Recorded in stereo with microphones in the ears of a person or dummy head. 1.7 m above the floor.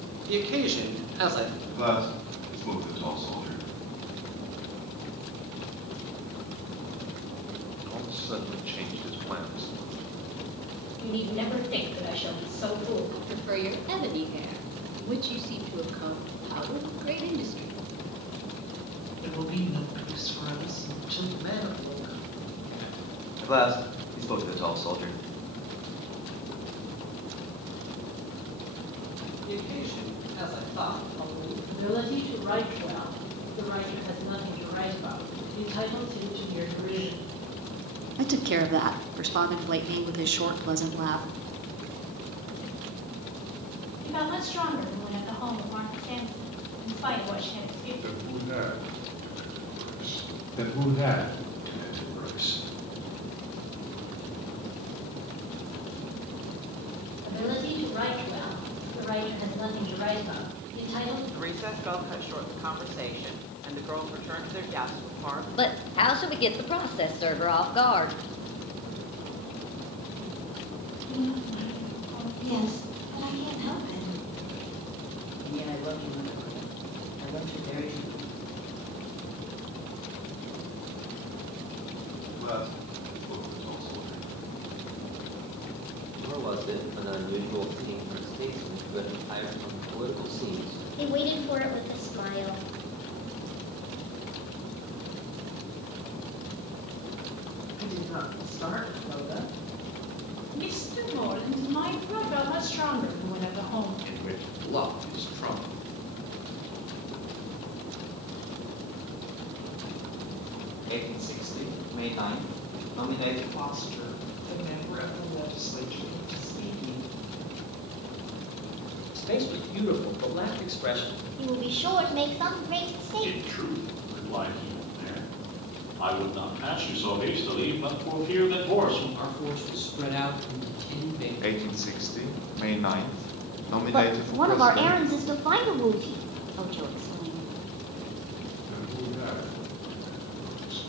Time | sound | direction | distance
0.3 | a man speaking | 60° right (ahead or behind) | 1.3 m
1.7 | a man speaking | 5° left (ahead or behind) | 2.5 m
7.9 | a man speaking | 5° right (ahead or behind) | 0.8 m
11.0 | a woman speaking | 35° left (ahead or behind) | 4.5 m
13.1 | a woman speaking | 50° right (ahead or behind) | 1.3 m
19.2 | a woman speaking | 30° left (ahead or behind) | 3 m
21.3 | a man speaking | 85° left | 1.5 m
23.4 | a man speaking | 20° left (ahead or behind) | 1.2 m
29.4 | a man speaking | 40° left (ahead or behind) | 4 m
31.7 | a woman speaking | 50° left (ahead or behind) | 2.5 m
38.2 | a woman speaking | 55° right (ahead or behind) | 0.7 m
44.0 | a woman speaking | 35° left (ahead or behind) | 3.5 m
48.0 | a man speaking | 40° right (ahead or behind) | 1.0 m
50.6 | a man speaking | 15° left (ahead or behind) | 2 m
57.2 | a woman speaking | 50° left (ahead or behind) | 3.5 m
61.3 | a woman speaking | 10° right (ahead or behind) | 1.1 m
65.6 | a woman speaking | 25° left (ahead or behind) | 0.6 m
71.1 | a woman speaking | 35° left (ahead or behind) | 2.5 m
72.4 | a woman speaking | 80° left | 3 m
75.4 | a woman speaking | 55° left (ahead or behind) | 4.5 m
82.3 | a man speaking | 70° left (ahead or behind) | 3.5 m
86.2 | a man speaking | 20° right (ahead or behind) | 1.2 m
91.0 | a woman speaking | 50° left (ahead or behind) | 1.4 m
97.8 | a woman speaking | 40° left (ahead or behind) | 4 m
100.5 | a woman speaking | 35° left (ahead or behind) | 2 m
102.2 | a woman speaking | 55° left (ahead or behind) | 1.7 m
104.0 | a man speaking | 55° left (ahead or behind) | 1.5 m
110.9 | a man speaking | 35° left (ahead or behind) | 1.5 m
113.5 | a woman speaking | 40° left (ahead or behind) | 2 m
119.2 | a man speaking | 50° left (ahead or behind) | 1.7 m
121.4 | a woman speaking | 30° right (ahead or behind) | 0.6 m
123.2 | a man speaking | 45° left (ahead or behind) | 4.5 m
129.2 | a man speaking | 55° left (ahead or behind) | 1.7 m
131.4 | a man speaking | 55° left (ahead or behind) | 0.9 m
133.9 | a woman speaking | 25° right (ahead or behind) | 0.6 m
138.7 | a man speaking | 65° left (ahead or behind) | 4 m